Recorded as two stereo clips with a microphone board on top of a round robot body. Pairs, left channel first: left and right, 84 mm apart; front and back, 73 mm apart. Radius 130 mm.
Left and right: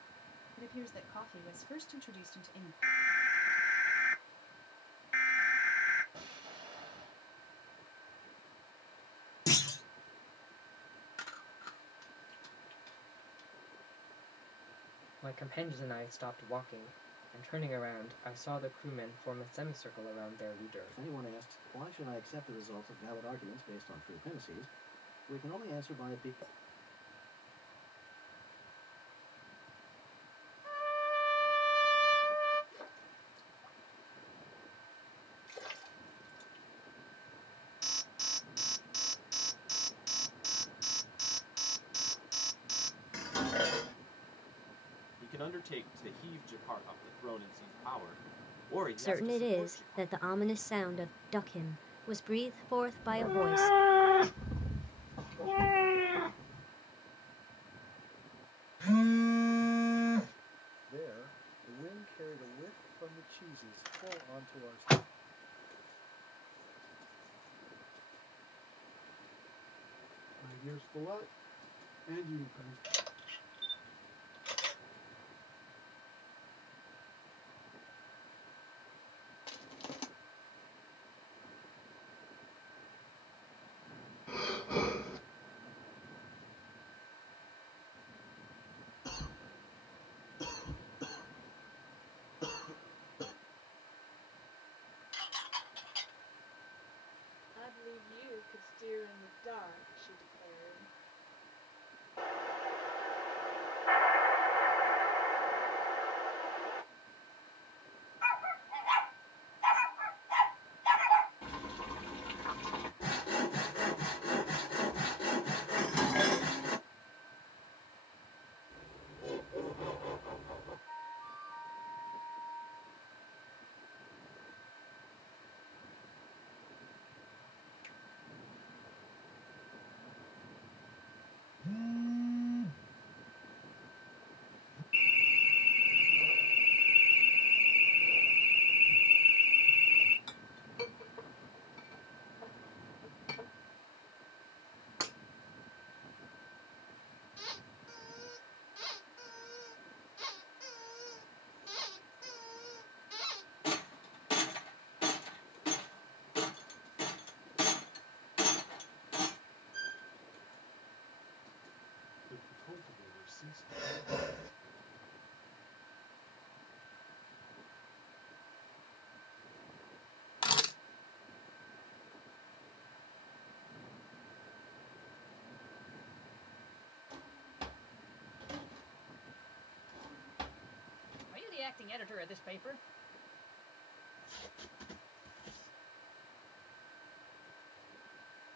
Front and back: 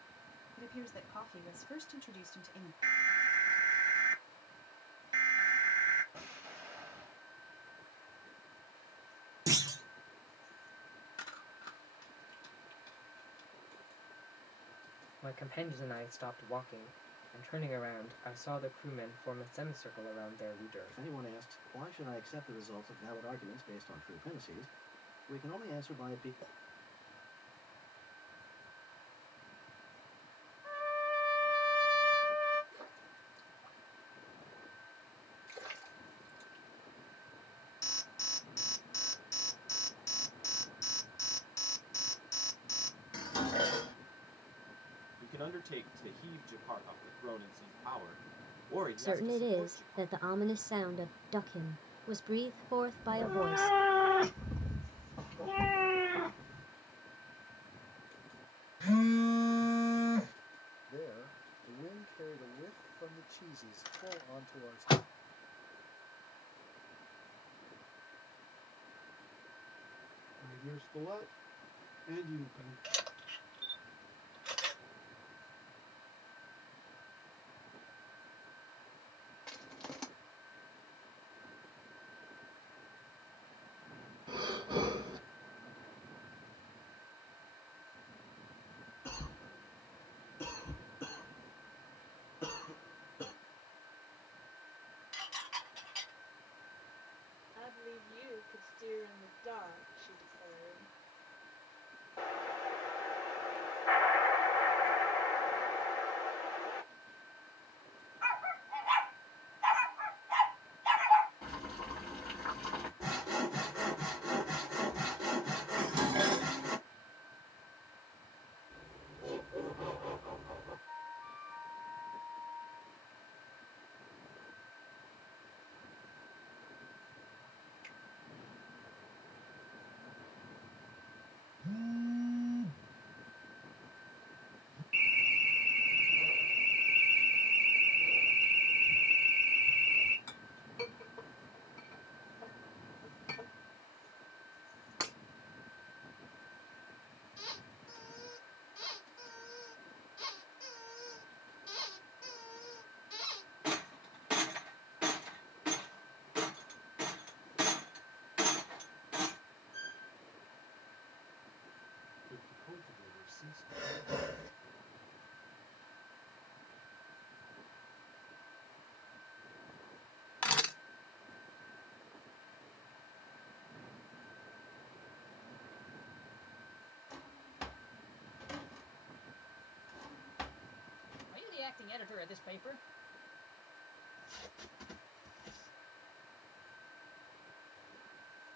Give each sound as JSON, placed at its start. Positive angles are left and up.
{"t": 0.6, "sound": "a woman speaking", "azimuth_deg": 65, "distance_m": 1.8}
{"t": 2.8, "sound": "an alarm", "azimuth_deg": 160, "distance_m": 1.0}
{"t": 6.1, "sound": "an explosion", "azimuth_deg": -115, "distance_m": 0.6}
{"t": 9.5, "sound": "a clunk", "azimuth_deg": 140, "distance_m": 0.6}
{"t": 11.2, "sound": "chewing", "azimuth_deg": 35, "distance_m": 1.4}
{"t": 15.2, "sound": "a man speaking", "azimuth_deg": 50, "distance_m": 1.2}
{"t": 20.9, "sound": "a man speaking", "azimuth_deg": 80, "distance_m": 1.9}
{"t": 26.4, "sound": "a clink", "azimuth_deg": 165, "distance_m": 0.8}
{"t": 30.6, "sound": "a trumpet", "azimuth_deg": 110, "distance_m": 2.5}
{"t": 32.7, "sound": "a splash", "azimuth_deg": 125, "distance_m": 2.0}
{"t": 37.8, "sound": "an alarm", "azimuth_deg": 0, "distance_m": 1.5}
{"t": 43.1, "sound": "dishes clattering", "azimuth_deg": 30, "distance_m": 1.3}
{"t": 45.2, "sound": "a man speaking", "azimuth_deg": 145, "distance_m": 1.6}
{"t": 49.0, "sound": "a woman speaking", "azimuth_deg": 175, "distance_m": 0.6}
{"t": 53.0, "sound": "a cat meowing", "azimuth_deg": 75, "distance_m": 1.8}
{"t": 58.8, "sound": "a phone buzzing", "azimuth_deg": 20, "distance_m": 0.9}
{"t": 60.9, "sound": "a man speaking", "azimuth_deg": -30, "distance_m": 0.8}
{"t": 63.9, "sound": "a rattle", "azimuth_deg": 10, "distance_m": 0.6}
{"t": 70.4, "sound": "a man speaking", "azimuth_deg": 95, "distance_m": 2.0}
{"t": 72.8, "sound": "a camera shutter", "azimuth_deg": 100, "distance_m": 2.5}
{"t": 79.5, "sound": "crushing", "azimuth_deg": 80, "distance_m": 0.6}
{"t": 84.3, "sound": "breathing", "azimuth_deg": 155, "distance_m": 1.2}
{"t": 89.0, "sound": "a cough", "azimuth_deg": 55, "distance_m": 1.0}
{"t": 95.1, "sound": "dishes clattering", "azimuth_deg": 85, "distance_m": 2.0}
{"t": 97.5, "sound": "a woman speaking", "azimuth_deg": 105, "distance_m": 2.5}
{"t": 102.2, "sound": "an explosion", "azimuth_deg": 45, "distance_m": 1.3}
{"t": 108.2, "sound": "a dog barking", "azimuth_deg": 110, "distance_m": 1.3}
{"t": 111.4, "sound": "boiling", "azimuth_deg": 85, "distance_m": 1.8}
{"t": 113.0, "sound": "sawing", "azimuth_deg": 95, "distance_m": 2.5}
{"t": 115.8, "sound": "dishes clattering", "azimuth_deg": 170, "distance_m": 0.9}
{"t": 118.7, "sound": "laughter", "azimuth_deg": 105, "distance_m": 2.5}
{"t": 120.9, "sound": "a flute", "azimuth_deg": 90, "distance_m": 1.0}
{"t": 127.8, "sound": "a finger snap", "azimuth_deg": 100, "distance_m": 2.5}
{"t": 131.6, "sound": "a phone buzzing", "azimuth_deg": 155, "distance_m": 0.8}
{"t": 134.9, "sound": "an alarm", "azimuth_deg": 95, "distance_m": 2.0}
{"t": 140.3, "sound": "a clink", "azimuth_deg": 50, "distance_m": 1.1}
{"t": 145.0, "sound": "breaking glass", "azimuth_deg": -150, "distance_m": 0.7}
{"t": 147.4, "sound": "a squeak", "azimuth_deg": 15, "distance_m": 1.3}
{"t": 153.6, "sound": "a rattle", "azimuth_deg": 105, "distance_m": 0.8}
{"t": 159.7, "sound": "a squeak", "azimuth_deg": 60, "distance_m": 1.5}
{"t": 162.3, "sound": "a man speaking", "azimuth_deg": 115, "distance_m": 1.7}
{"t": 163.7, "sound": "breathing", "azimuth_deg": 140, "distance_m": 1.7}
{"t": 170.4, "sound": "a camera shutter", "azimuth_deg": 70, "distance_m": 0.8}
{"t": 177.1, "sound": "a drawer", "azimuth_deg": -90, "distance_m": 0.6}
{"t": 181.3, "sound": "a man speaking", "azimuth_deg": 15, "distance_m": 1.0}
{"t": 184.0, "sound": "tape being pulled", "azimuth_deg": 95, "distance_m": 2.5}